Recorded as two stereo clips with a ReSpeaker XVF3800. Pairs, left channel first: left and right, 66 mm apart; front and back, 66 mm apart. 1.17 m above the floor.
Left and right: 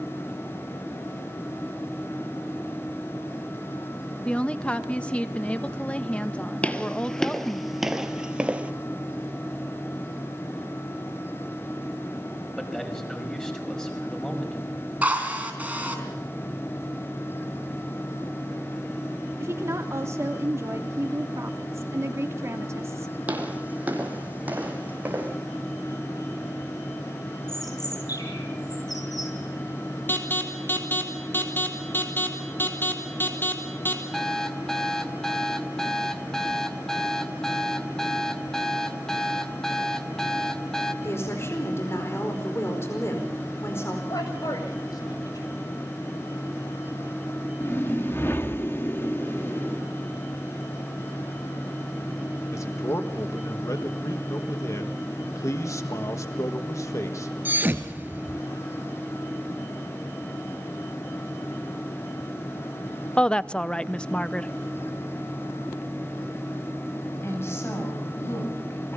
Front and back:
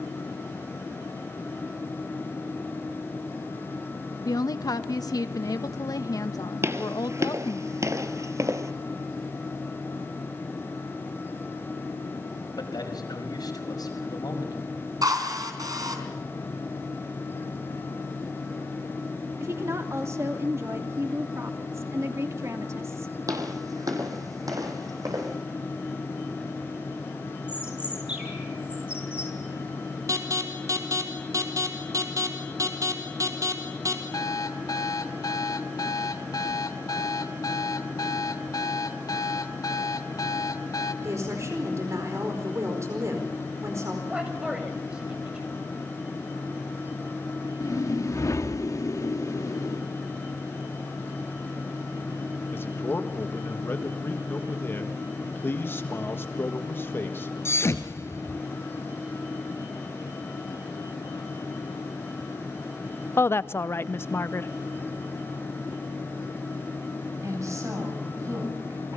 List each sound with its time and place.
4.2 s a woman speaking: 20° left, 1.3 m
6.6 s footsteps: 155° left, 1.6 m; by 8.7 s 155° right, 1.9 m
12.6 s a man speaking: 10° left, 5.5 m
15.0 s a drill: 155° right, 4 m
19.4 s a woman speaking: 135° right, 2.5 m
23.3 s footsteps: 155° right, 3 m
27.5 s a bird: 110° left, 7.5 m
30.1 s an alarm: 145° left, 4 m
34.1 s an alarm clock: 10° left, 1.6 m
41.0 s a woman speaking: 140° left, 4.5 m
44.1 s a man speaking: 105° left, 7 m
47.6 s a whoosh: 35° left, 2 m
52.5 s a man speaking: 55° left, 1.6 m
57.5 s a thud: 35° right, 1.8 m
63.2 s a woman speaking: 20° left, 0.6 m
67.2 s a woman speaking: 140° left, 8.5 m